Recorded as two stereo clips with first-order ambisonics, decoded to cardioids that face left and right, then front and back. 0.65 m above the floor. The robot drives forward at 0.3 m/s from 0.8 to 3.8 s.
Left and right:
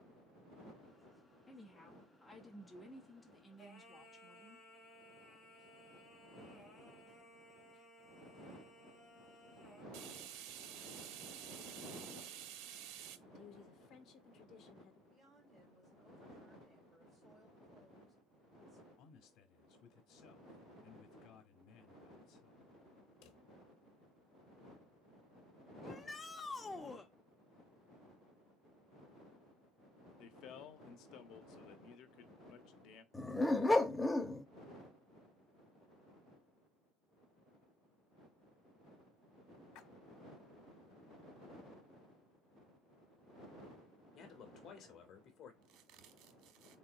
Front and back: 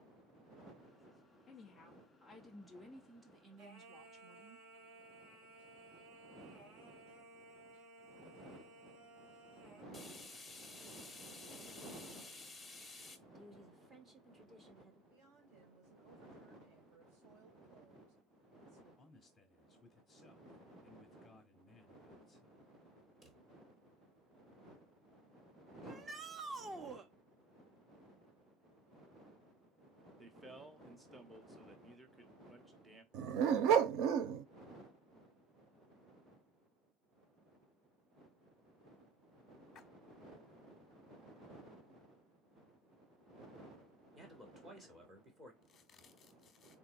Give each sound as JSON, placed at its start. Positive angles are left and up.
{"t": 1.5, "sound": "a woman speaking", "azimuth_deg": 30, "distance_m": 1.0}
{"t": 3.6, "sound": "singing", "azimuth_deg": 145, "distance_m": 2.5}
{"t": 9.9, "sound": "frying", "azimuth_deg": -85, "distance_m": 0.8}
{"t": 13.3, "sound": "a woman speaking", "azimuth_deg": 110, "distance_m": 0.9}
{"t": 15.1, "sound": "a woman speaking", "azimuth_deg": -170, "distance_m": 3.0}
{"t": 19.0, "sound": "a man speaking", "azimuth_deg": 85, "distance_m": 1.6}
{"t": 23.2, "sound": "a drawer", "azimuth_deg": 105, "distance_m": 1.1}
{"t": 25.8, "sound": "a shout", "azimuth_deg": 140, "distance_m": 0.5}
{"t": 30.2, "sound": "a man speaking", "azimuth_deg": 95, "distance_m": 0.8}
{"t": 33.1, "sound": "a dog barking", "azimuth_deg": 170, "distance_m": 0.6}
{"t": 39.8, "sound": "a splash", "azimuth_deg": 60, "distance_m": 0.7}
{"t": 44.1, "sound": "a man speaking", "azimuth_deg": 110, "distance_m": 1.6}
{"t": 45.6, "sound": "a crack", "azimuth_deg": -65, "distance_m": 0.7}